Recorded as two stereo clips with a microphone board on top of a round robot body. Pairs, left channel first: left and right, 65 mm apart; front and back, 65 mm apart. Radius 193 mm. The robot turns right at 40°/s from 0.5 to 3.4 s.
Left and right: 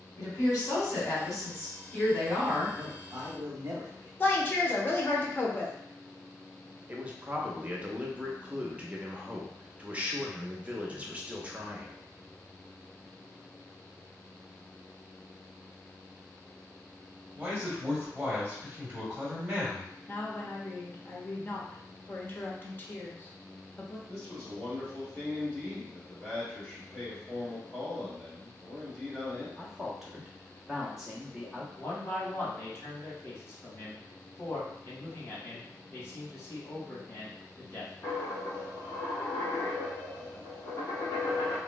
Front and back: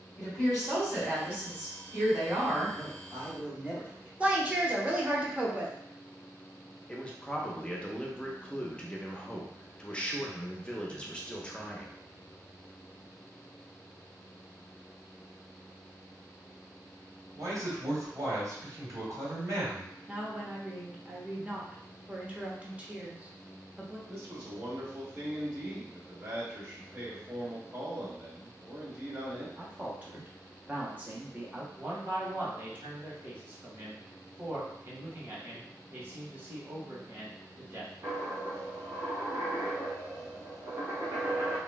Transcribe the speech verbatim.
It appears so, said Athos, since here they are. No, I will never. Flying chairs are really hard to cope with. It was probably a deliberate clue to give him hope, to assure him the villages were still trying. Why is it worthwhile speaking to a clever man? Now when I read, I read not for interrupting tears. This was a wonderful thing indeed, that the Badger should pay a formal call on them, or indeed on him. I faltered, balancing the out. One by one they turned their faces from him, for, in looking at him, they seemed to see over again the death.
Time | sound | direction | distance
0.2 | a woman speaking | 70° left | 1.8 m
2.7 | a man speaking | 155° right | 1.3 m
4.2 | a woman speaking | 120° left | 1.0 m
6.9 | a man speaking | 50° right | 0.8 m
17.4 | a man speaking | 165° right | 1.8 m
20.1 | a woman speaking | 125° left | 1.0 m
24.1 | a man speaking | 150° left | 1.7 m
29.6 | a man speaking | 170° right | 1.1 m
31.8 | a man speaking | 130° left | 1.3 m
38.0 | a dropped coin | 135° left | 0.5 m